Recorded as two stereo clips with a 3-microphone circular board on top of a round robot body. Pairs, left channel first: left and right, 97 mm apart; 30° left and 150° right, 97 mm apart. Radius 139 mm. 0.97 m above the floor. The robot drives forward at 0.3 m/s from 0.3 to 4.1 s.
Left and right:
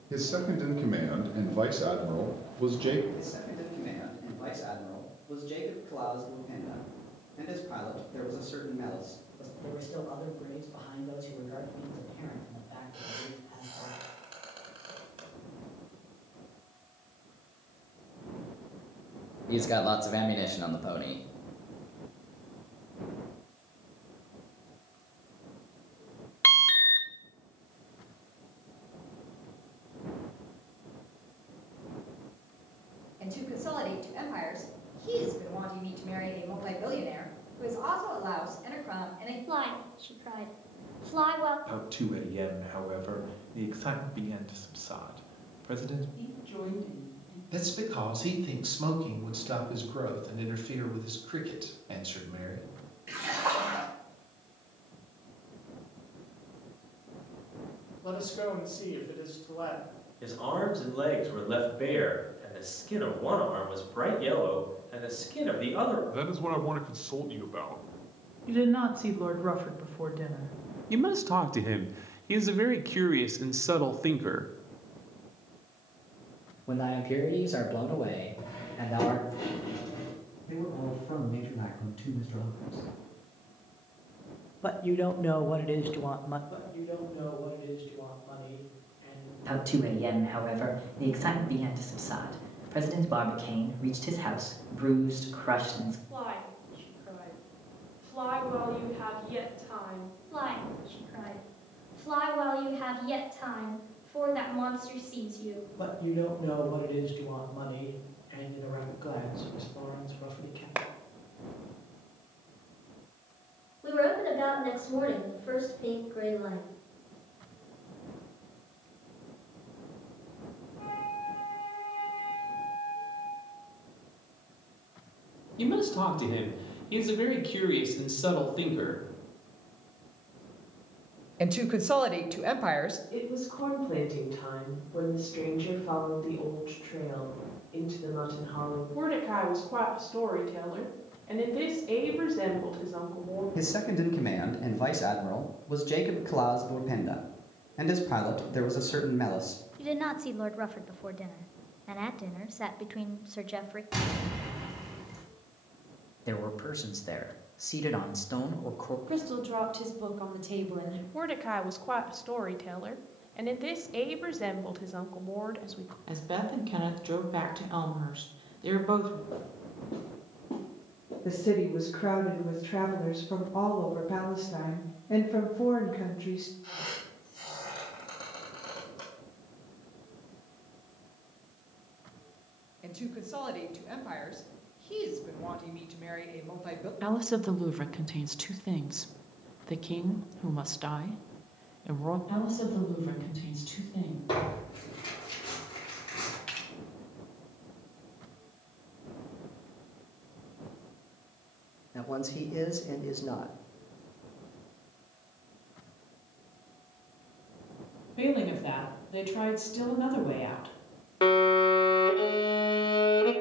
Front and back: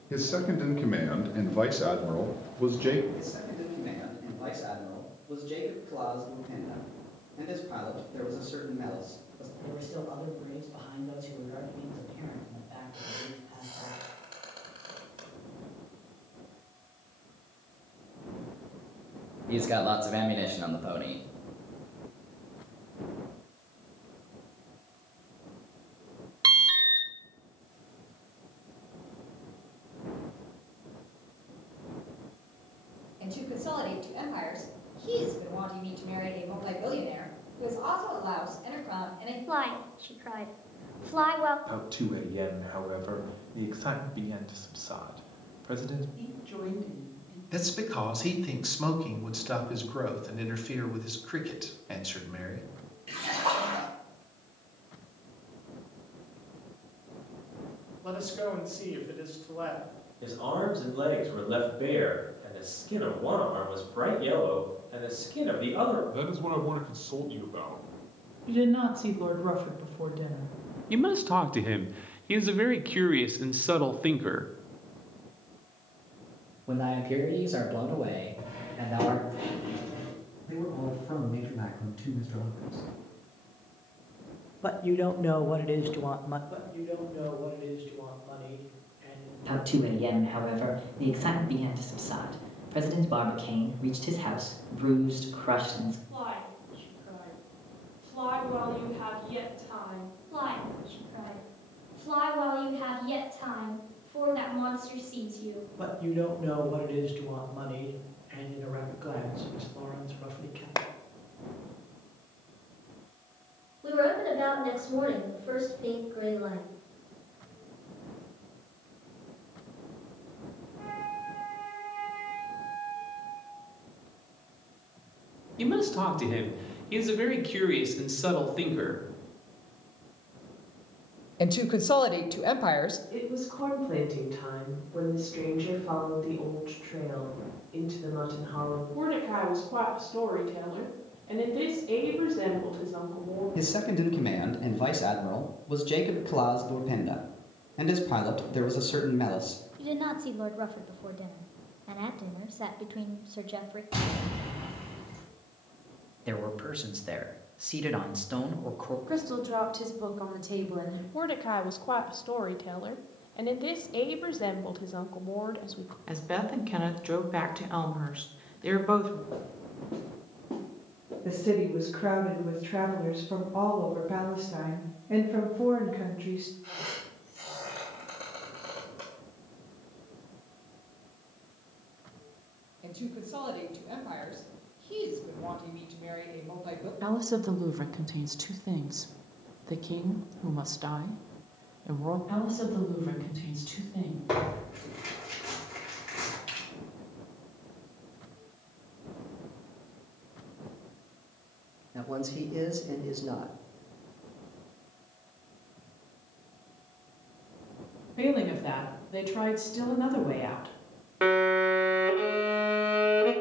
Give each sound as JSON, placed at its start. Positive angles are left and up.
{"t": 0.1, "sound": "a man speaking", "azimuth_deg": -35, "distance_m": 1.1}
{"t": 3.1, "sound": "a man speaking", "azimuth_deg": 155, "distance_m": 2.0}
{"t": 9.6, "sound": "a man speaking", "azimuth_deg": 150, "distance_m": 3.5}
{"t": 12.9, "sound": "a squeak", "azimuth_deg": -120, "distance_m": 1.3}
{"t": 19.5, "sound": "a man speaking", "azimuth_deg": 145, "distance_m": 0.8}
{"t": 26.4, "sound": "an alarm", "azimuth_deg": 160, "distance_m": 0.5}
{"t": 33.2, "sound": "a woman speaking", "azimuth_deg": -155, "distance_m": 2.5}
{"t": 39.5, "sound": "a woman speaking", "azimuth_deg": -75, "distance_m": 1.1}
{"t": 41.7, "sound": "a man speaking", "azimuth_deg": -110, "distance_m": 1.1}
{"t": 46.2, "sound": "a woman speaking", "azimuth_deg": 120, "distance_m": 3.0}
{"t": 47.5, "sound": "a man speaking", "azimuth_deg": -60, "distance_m": 1.2}
{"t": 53.1, "sound": "a splash", "azimuth_deg": -155, "distance_m": 2.5}
{"t": 58.0, "sound": "a man speaking", "azimuth_deg": 130, "distance_m": 2.5}
{"t": 60.2, "sound": "a man speaking", "azimuth_deg": 175, "distance_m": 2.0}
{"t": 66.1, "sound": "a man speaking", "azimuth_deg": -170, "distance_m": 0.7}
{"t": 68.5, "sound": "a woman speaking", "azimuth_deg": -160, "distance_m": 1.2}
{"t": 70.9, "sound": "a man speaking", "azimuth_deg": -95, "distance_m": 0.7}
{"t": 76.7, "sound": "a man speaking", "azimuth_deg": 150, "distance_m": 1.1}
{"t": 78.4, "sound": "cutlery clinking", "azimuth_deg": 140, "distance_m": 2.0}
{"t": 80.5, "sound": "a man speaking", "azimuth_deg": 95, "distance_m": 3.0}
{"t": 84.6, "sound": "a man speaking", "azimuth_deg": 55, "distance_m": 0.7}
{"t": 86.5, "sound": "a man speaking", "azimuth_deg": 135, "distance_m": 3.5}
{"t": 89.5, "sound": "a man speaking", "azimuth_deg": -150, "distance_m": 1.7}
{"t": 96.1, "sound": "a woman speaking", "azimuth_deg": -160, "distance_m": 3.0}
{"t": 100.3, "sound": "a woman speaking", "azimuth_deg": -170, "distance_m": 3.0}
{"t": 105.8, "sound": "a man speaking", "azimuth_deg": 130, "distance_m": 2.5}
{"t": 110.8, "sound": "a clap", "azimuth_deg": -15, "distance_m": 0.6}
{"t": 113.8, "sound": "a woman speaking", "azimuth_deg": 160, "distance_m": 4.0}
{"t": 120.8, "sound": "a flute", "azimuth_deg": 120, "distance_m": 1.5}
{"t": 125.6, "sound": "a man speaking", "azimuth_deg": 120, "distance_m": 1.5}
{"t": 131.4, "sound": "a woman speaking", "azimuth_deg": -10, "distance_m": 0.6}
{"t": 133.1, "sound": "a woman speaking", "azimuth_deg": 135, "distance_m": 2.5}
{"t": 138.9, "sound": "a woman speaking", "azimuth_deg": -165, "distance_m": 2.5}
{"t": 143.6, "sound": "a man speaking", "azimuth_deg": 50, "distance_m": 0.9}
{"t": 149.8, "sound": "a woman speaking", "azimuth_deg": -170, "distance_m": 0.7}
{"t": 153.9, "sound": "an explosion", "azimuth_deg": -175, "distance_m": 3.5}
{"t": 156.3, "sound": "a man speaking", "azimuth_deg": 135, "distance_m": 1.0}
{"t": 159.1, "sound": "a woman speaking", "azimuth_deg": -105, "distance_m": 1.2}
{"t": 161.1, "sound": "a woman speaking", "azimuth_deg": -5, "distance_m": 0.7}
{"t": 166.1, "sound": "a woman speaking", "azimuth_deg": -75, "distance_m": 0.9}
{"t": 169.3, "sound": "footsteps", "azimuth_deg": 140, "distance_m": 3.5}
{"t": 171.2, "sound": "a woman speaking", "azimuth_deg": 140, "distance_m": 1.2}
{"t": 176.6, "sound": "a squeak", "azimuth_deg": 135, "distance_m": 3.5}
{"t": 182.8, "sound": "a woman speaking", "azimuth_deg": -170, "distance_m": 1.4}
{"t": 187.0, "sound": "a woman speaking", "azimuth_deg": -170, "distance_m": 0.7}
{"t": 192.3, "sound": "a woman speaking", "azimuth_deg": 100, "distance_m": 3.0}
{"t": 194.3, "sound": "tearing paper", "azimuth_deg": 130, "distance_m": 3.5}
{"t": 196.5, "sound": "a camera shutter", "azimuth_deg": 175, "distance_m": 1.7}
{"t": 201.9, "sound": "a man speaking", "azimuth_deg": 150, "distance_m": 0.9}
{"t": 208.2, "sound": "a woman speaking", "azimuth_deg": 85, "distance_m": 1.9}
{"t": 211.2, "sound": "a violin", "azimuth_deg": 135, "distance_m": 0.6}